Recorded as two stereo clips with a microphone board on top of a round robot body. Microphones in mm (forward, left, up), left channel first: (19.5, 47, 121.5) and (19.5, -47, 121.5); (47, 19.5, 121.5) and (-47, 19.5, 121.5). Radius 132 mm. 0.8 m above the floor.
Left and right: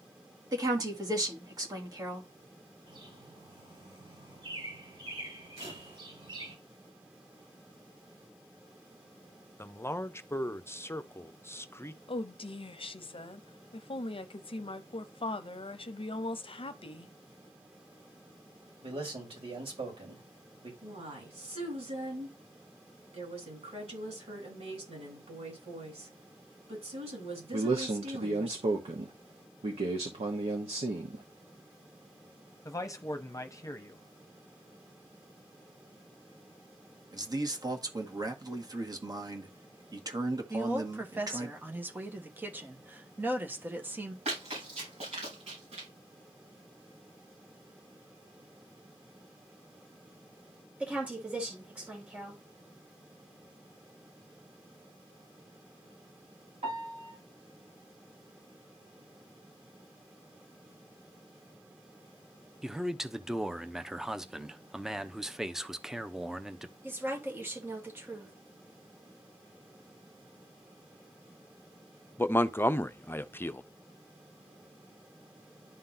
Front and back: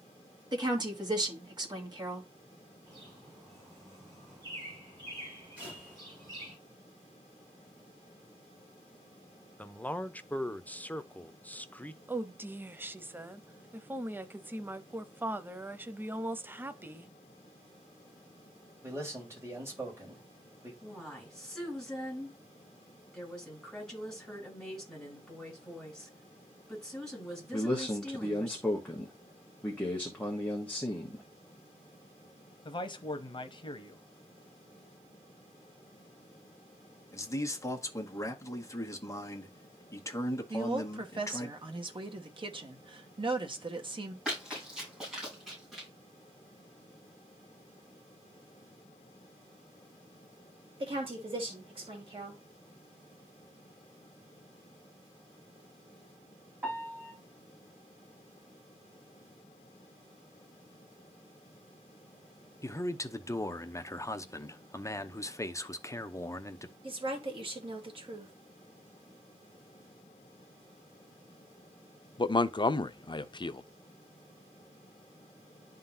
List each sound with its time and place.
0.5 s a woman speaking: 140° right, 2.5 m
2.9 s a bird: 130° right, 4.5 m
5.6 s a camera shutter: 105° right, 7.5 m
9.6 s a man speaking: 55° left, 0.8 m
12.1 s a woman speaking: 110° left, 0.8 m
18.8 s a man speaking: 115° right, 4 m
20.8 s a woman speaking: 85° right, 4 m
27.5 s a man speaking: 75° right, 1.2 m
32.6 s a man speaking: 35° left, 0.9 m
37.1 s a man speaking: 50° right, 1.5 m
40.5 s a woman speaking: 160° right, 1.4 m
44.2 s running footsteps: 100° right, 7 m; by 45.9 s 95° right, 6 m
50.8 s a woman speaking: 165° right, 2 m
56.6 s a piano: 110° right, 4.5 m
62.6 s a man speaking: 10° right, 0.8 m
66.8 s a woman speaking: 160° right, 2 m
72.2 s a man speaking: 25° left, 0.7 m